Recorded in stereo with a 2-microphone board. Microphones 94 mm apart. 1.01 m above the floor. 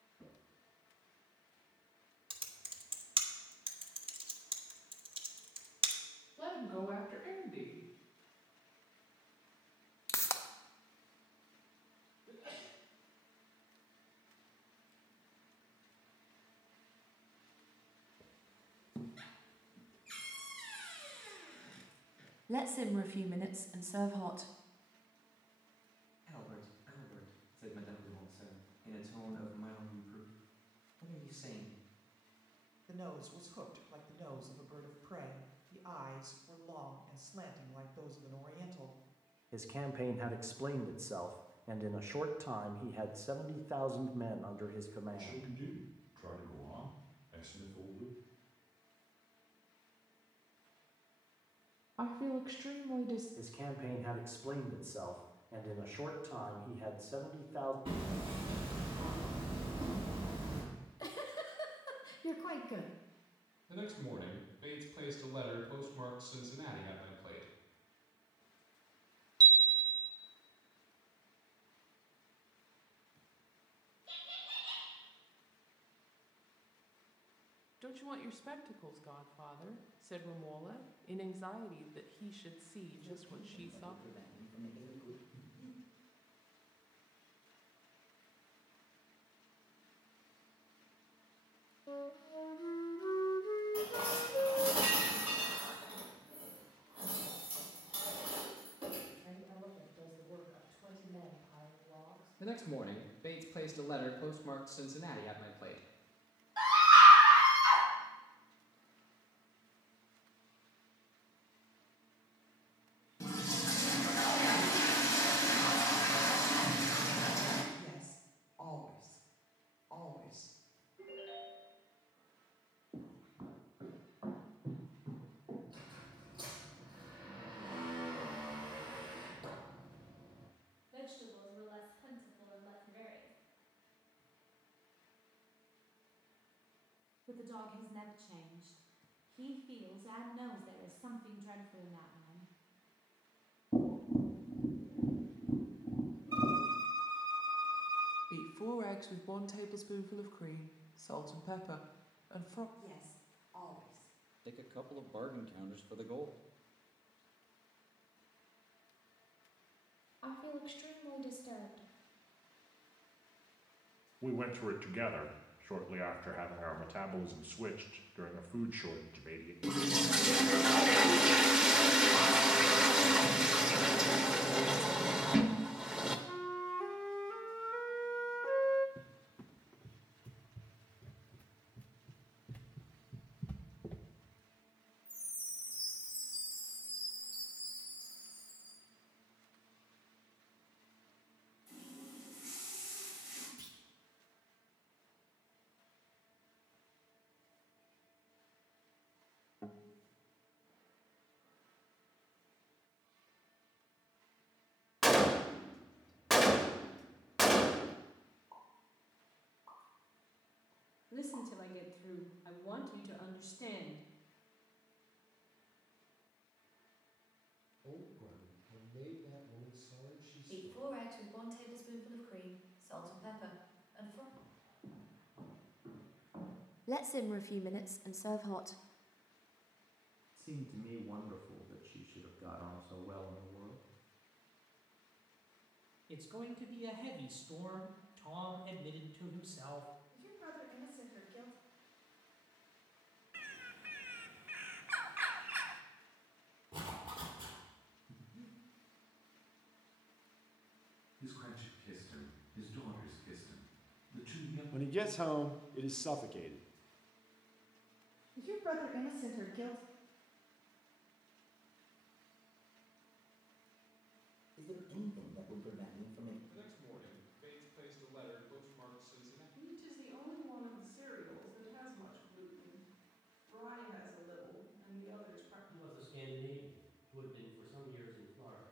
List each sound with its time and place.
0.2 s a crack: 5° left (ahead or behind), 5.5 m
2.3 s typing on a keyboard: 80° right, 0.7 m
6.4 s a woman speaking: 10° right (ahead or behind), 4.5 m
10.1 s a pop: 30° left (ahead or behind), 0.6 m
12.3 s a sneeze: 80° right, 2.5 m
18.2 s a squeak: 5° left (ahead or behind), 1.4 m
22.5 s a woman speaking: 25° right (ahead or behind), 1.1 m
26.3 s a man speaking: 5° left (ahead or behind), 5.5 m
32.9 s a man speaking: 45° right (ahead or behind), 1.5 m
39.5 s a man speaking: 30° right (ahead or behind), 1.0 m
45.1 s a man speaking: 60° right (ahead or behind), 4 m
52.0 s a woman speaking: 45° right (ahead or behind), 0.7 m
53.4 s a man speaking: 30° right (ahead or behind), 2 m
57.9 s hammering: 80° right, 5 m
60.7 s a giggle: 45° left (ahead or behind), 1.1 m
63.7 s a man speaking: 70° right (ahead or behind), 3.5 m
69.4 s a chime: 45° right (ahead or behind), 0.6 m
74.1 s laughter: 75° right (ahead or behind), 3.5 m
77.8 s a woman speaking: 5° right (ahead or behind), 1.0 m
82.9 s a man speaking: 15° left (ahead or behind), 4 m
85.3 s breathing: 15° left (ahead or behind), 3.5 m
91.9 s a flute: 50° left (ahead or behind), 0.6 m
93.7 s dishes clattering: 85° right, 5 m
99.1 s a woman speaking: 70° right (ahead or behind), 3 m
102.4 s a man speaking: 35° left (ahead or behind), 1.1 m
106.6 s a scream: 55° right (ahead or behind), 4.5 m
113.2 s a toilet flushing: 30° left (ahead or behind), 1.9 m
117.7 s a woman speaking: 15° left (ahead or behind), 3 m
121.0 s a ringtone: 40° right (ahead or behind), 6 m
122.9 s footsteps: 55° right (ahead or behind), 3 m; by 125.6 s 80° right, 4.5 m
125.7 s a squeak: 60° right (ahead or behind), 4 m
130.9 s a woman speaking: 70° right (ahead or behind), 3.5 m
137.3 s a woman speaking: 80° right, 1.2 m
143.7 s tapping: 45° left (ahead or behind), 1.4 m
146.3 s a violin: 55° right (ahead or behind), 1.5 m
148.3 s a woman speaking: 45° left (ahead or behind), 0.8 m
152.8 s a woman speaking: 30° right (ahead or behind), 3.5 m
154.4 s a man speaking: 75° right (ahead or behind), 0.9 m
160.2 s a woman speaking: 75° left (ahead or behind), 2.0 m
164.2 s a man speaking: 20° right (ahead or behind), 1.2 m
169.6 s a toilet flushing: 10° right (ahead or behind), 0.7 m
176.3 s a flute: 5° left (ahead or behind), 0.8 m
179.0 s a cupboard door: 15° left (ahead or behind), 0.6 m
185.1 s a chime: 20° right (ahead or behind), 4.5 m
191.7 s a running tap: 5° right (ahead or behind), 3.5 m
193.6 s a clunk: 45° right (ahead or behind), 1.0 m
199.6 s a guitar: 30° left (ahead or behind), 0.7 m
205.0 s a gunshot: centre (ahead or behind), 0.7 m
208.5 s a pop: 35° right (ahead or behind), 2.5 m
211.1 s a woman speaking: 40° left (ahead or behind), 1.6 m
217.8 s a man speaking: 60° right (ahead or behind), 3.5 m
220.5 s a woman speaking: 5° left (ahead or behind), 4 m
224.3 s footsteps: 75° right (ahead or behind), 3.5 m; by 226.6 s 80° right, 5 m
226.9 s a woman speaking: 35° left (ahead or behind), 0.5 m
230.4 s a man speaking: 40° right (ahead or behind), 1.4 m
236.1 s a man speaking: 70° right (ahead or behind), 1.8 m
240.1 s a woman speaking: 70° right (ahead or behind), 4 m
243.3 s a bird: 20° right (ahead or behind), 0.6 m
246.7 s a zipper: 75° right (ahead or behind), 3 m
248.1 s breathing: 40° right (ahead or behind), 2.5 m
251.2 s a man speaking: 35° right (ahead or behind), 5 m
254.7 s a man speaking: 5° left (ahead or behind), 0.7 m
258.4 s a woman speaking: 55° right (ahead or behind), 1.4 m
264.6 s a man speaking: 60° right (ahead or behind), 4.5 m
266.5 s a man speaking: 45° right (ahead or behind), 4.5 m
269.6 s a woman speaking: 90° right, 5 m
275.7 s a man speaking: 85° right, 4 m